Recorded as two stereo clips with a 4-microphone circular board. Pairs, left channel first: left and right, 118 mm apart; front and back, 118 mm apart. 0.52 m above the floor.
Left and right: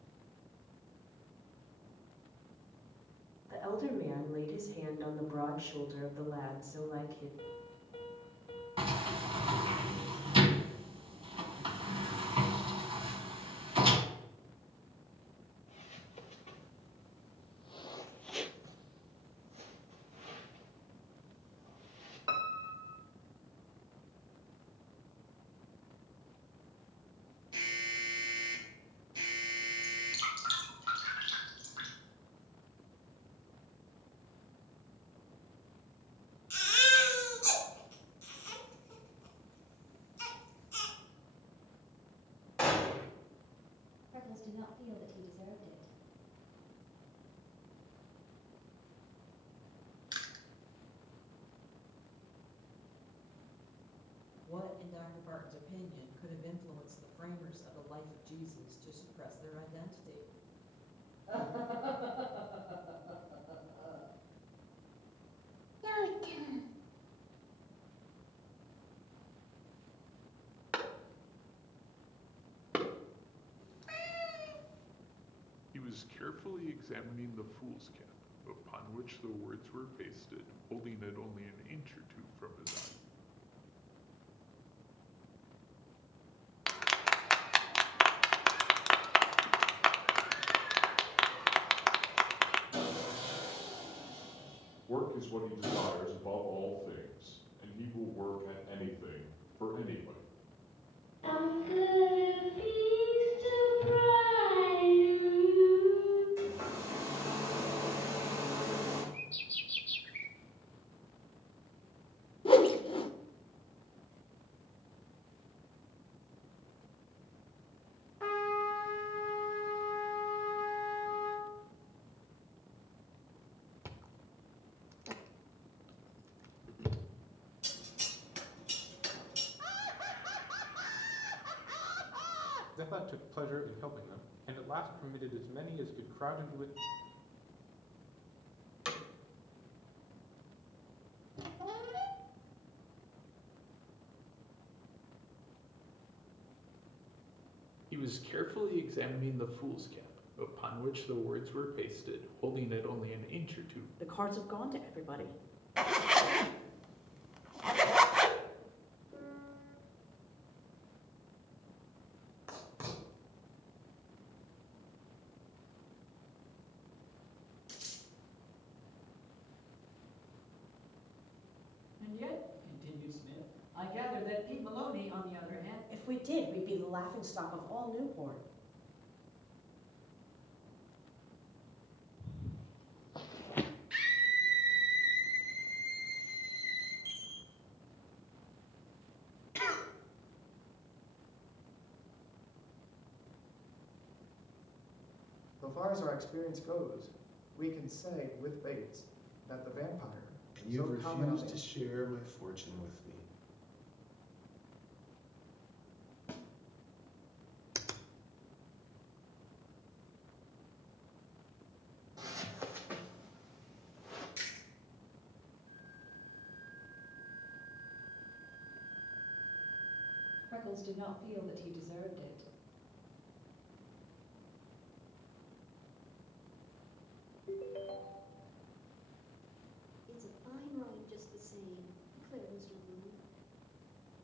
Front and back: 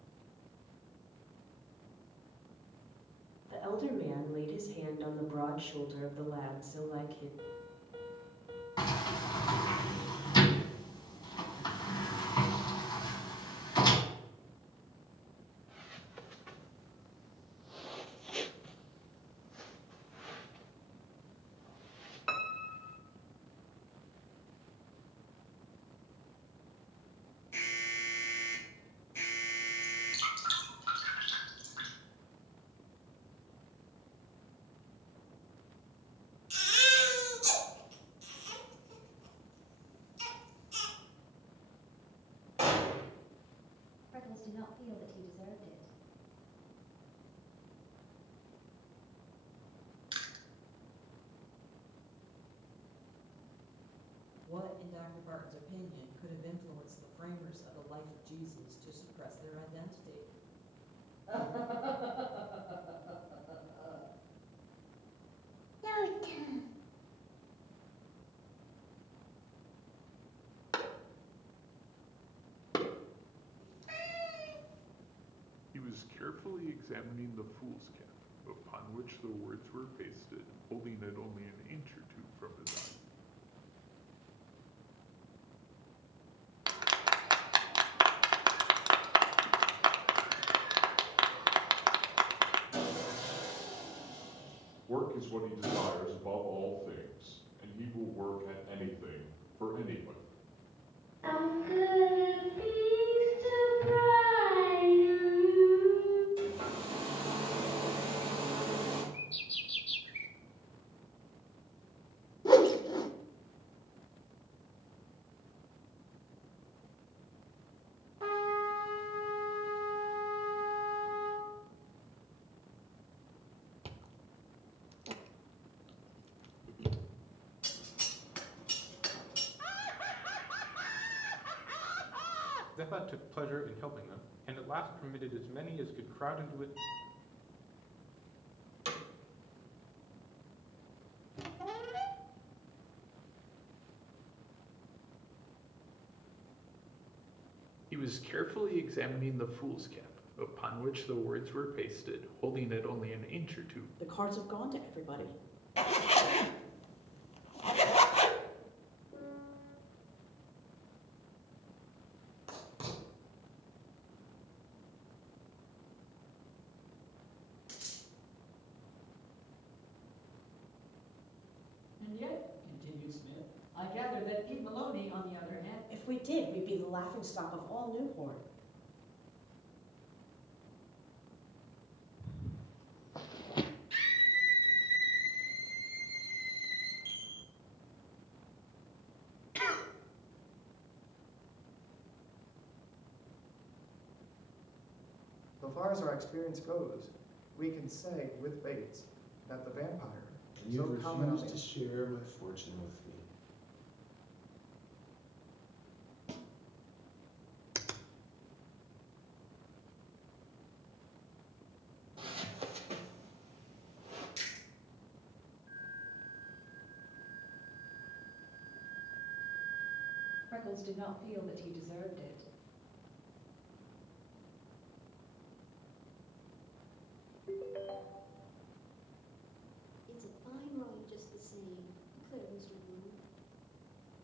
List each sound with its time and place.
3.5 s a woman speaking: 150° right, 4 m
7.4 s a piano: 135° left, 1.1 m
8.8 s a sliding door: 50° right, 0.9 m
15.7 s footsteps: 95° left, 2 m; by 22.2 s 85° right, 3 m
22.3 s a piano: 90° right, 0.7 m
27.5 s an alarm: 60° right, 1.1 m
29.8 s dripping: 135° right, 3 m
36.5 s a baby crying: 160° left, 3 m
42.6 s a gunshot: 175° left, 3.5 m
44.1 s a woman speaking: 80° right, 3 m
50.1 s chewing: 140° right, 1.1 m
54.5 s a woman speaking: 170° left, 2 m
61.3 s laughter: 120° right, 3 m
65.8 s a child speaking: 50° right, 1.2 m
70.7 s a clap: 20° right, 1.2 m
73.6 s a cat meowing: 175° left, 1.4 m
75.7 s a man speaking: 175° left, 0.7 m
82.7 s a camera shutter: 140° right, 1.6 m
86.7 s a clap: 175° left, 0.5 m
92.7 s sawing: 125° right, 3 m
94.9 s a man speaking: 145° left, 2 m
101.2 s singing: 110° left, 1.3 m
106.4 s a hair dryer: 150° right, 2.5 m
109.1 s a bird: 15° left, 0.7 m
112.5 s a whoosh: 50° left, 0.6 m
118.2 s a trumpet: 165° left, 1.9 m
123.8 s chewing: 155° right, 0.6 m
127.6 s scissors: 80° right, 1.9 m
129.6 s laughter: 65° right, 1.0 m
132.8 s a man speaking: 110° right, 1.0 m
136.8 s a violin: 95° right, 2.5 m
138.8 s hammering: 170° right, 1.6 m
141.4 s a squeak: 90° right, 0.7 m
147.9 s a man speaking: 105° right, 1.1 m
154.0 s a woman speaking: 20° left, 1.2 m
155.8 s a zipper: 5° right, 0.6 m
159.1 s a piano: straight ahead, 1.7 m
162.5 s writing: 160° right, 1.9 m
167.7 s a dropped coin: 105° right, 4.5 m
172.0 s a man speaking: 45° right, 3 m
175.9 s a woman speaking: 35° right, 2.5 m
182.2 s footsteps: 75° left, 1.4 m; by 183.7 s 10° left, 0.6 m
183.9 s a scream: 170° right, 1.8 m
187.1 s a chime: 45° right, 1.1 m
189.6 s a cough: 50° left, 1.1 m
195.6 s a man speaking: 50° left, 1.5 m
200.6 s a man speaking: 5° right, 1.9 m
206.3 s a snare drum: 160° left, 0.9 m
207.8 s a finger snap: 130° right, 0.5 m
212.2 s footsteps: 140° right, 1.1 m; by 214.3 s 175° left, 1.9 m
214.4 s chewing: 160° right, 4 m
215.7 s a flute: 115° right, 1.6 m
220.5 s a woman speaking: 110° right, 3 m
227.5 s a ringtone: 75° left, 0.8 m
230.1 s a woman speaking: 25° right, 1.7 m